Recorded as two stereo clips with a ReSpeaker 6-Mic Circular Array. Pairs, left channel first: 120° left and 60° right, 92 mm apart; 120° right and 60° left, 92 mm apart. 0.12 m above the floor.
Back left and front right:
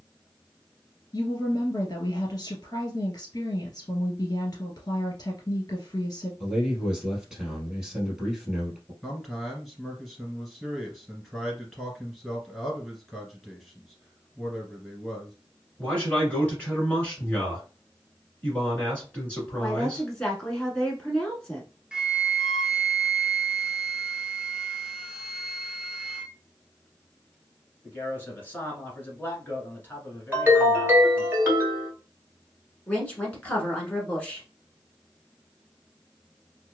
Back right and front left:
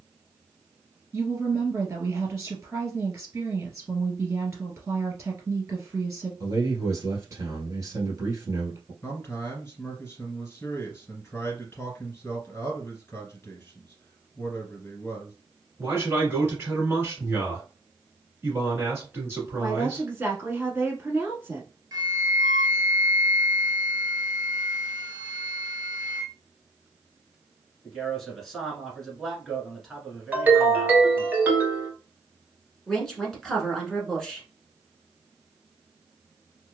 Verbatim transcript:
You will remember that we had a surprising experience when we began to apply our technique of free assip. A lady who has left town may send a brief note. Sometimes Murchison was serious and tried to talk himself out of his cogitations, whatever they was. Why should I go to Chermashnya? Ivan asked in surprise. Why, that's exactly how they pronounce it. The Garos of Assam offers a black goat on the top of a very high mountain. Wrench went to cover under a bush.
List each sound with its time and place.
1.1 s a woman speaking: 110° left, 1.6 m
6.4 s a man speaking: 20° left, 1.6 m
9.0 s a man speaking: 150° right, 1.5 m
15.8 s a man speaking: 65° left, 1.7 m
19.6 s a woman speaking: 60° left, 1.1 m
21.9 s a flute: 20° left, 0.5 m
27.8 s a man speaking: 155° left, 1.2 m
30.3 s a ringtone: 5° right, 1.2 m
32.9 s a woman speaking: 165° left, 1.1 m